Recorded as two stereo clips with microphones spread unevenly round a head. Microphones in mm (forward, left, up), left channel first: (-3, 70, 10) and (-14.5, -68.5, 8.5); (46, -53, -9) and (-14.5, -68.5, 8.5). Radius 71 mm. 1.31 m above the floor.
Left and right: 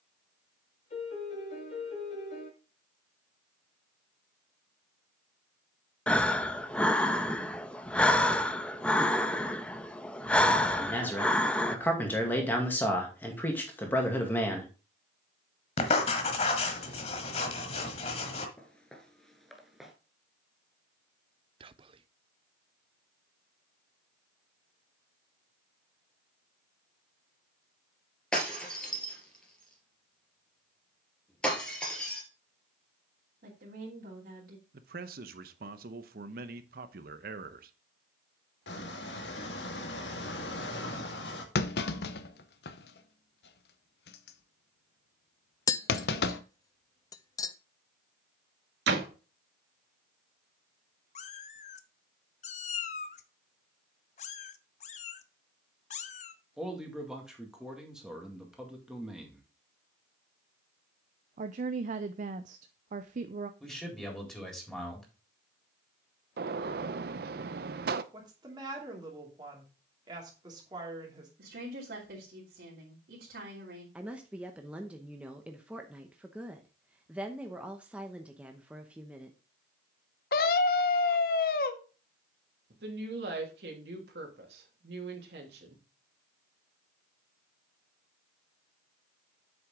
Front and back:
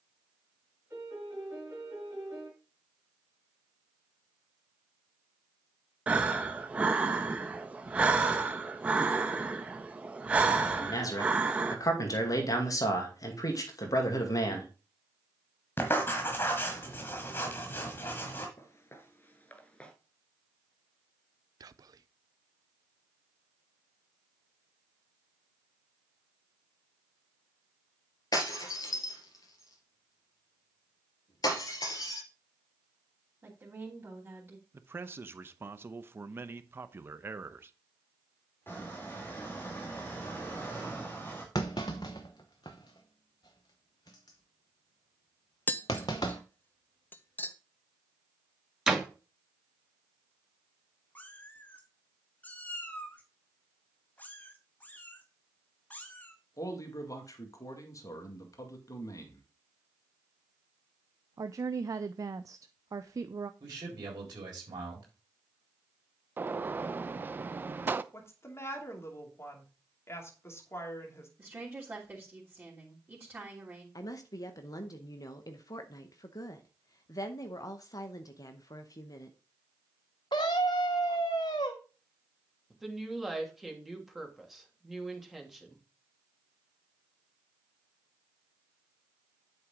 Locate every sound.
0.9 s a piano: 130° left, 4 m
6.1 s breathing: 165° left, 0.6 m
10.8 s a man speaking: 10° left, 2.5 m
15.8 s writing: 85° left, 1.4 m
18.6 s footsteps: 10° left, 1.4 m; by 19.9 s 150° right, 1.2 m
21.6 s whispering: 145° right, 0.6 m
28.3 s breaking glass: straight ahead, 2.5 m
33.4 s a woman speaking: 115° right, 3 m
34.7 s a man speaking: 120° right, 0.9 m
38.7 s a squeak: 90° left, 1.8 m
41.5 s a clunk: 65° left, 0.7 m
45.7 s tapping: 30° left, 0.5 m
48.9 s a door slam: 90° right, 2 m
51.1 s a cat meowing: 95° left, 0.7 m
56.6 s a man speaking: 10° right, 2.0 m
61.4 s a woman speaking: 130° right, 0.6 m
63.6 s a man speaking: 170° left, 4 m
66.4 s a gunshot: 115° right, 0.6 m
68.1 s a woman speaking: 30° right, 3 m
71.4 s a woman speaking: 105° right, 3 m
74.0 s a woman speaking: 15° right, 0.8 m
80.3 s a scream: 55° left, 0.7 m
82.7 s a woman speaking: 80° right, 2.5 m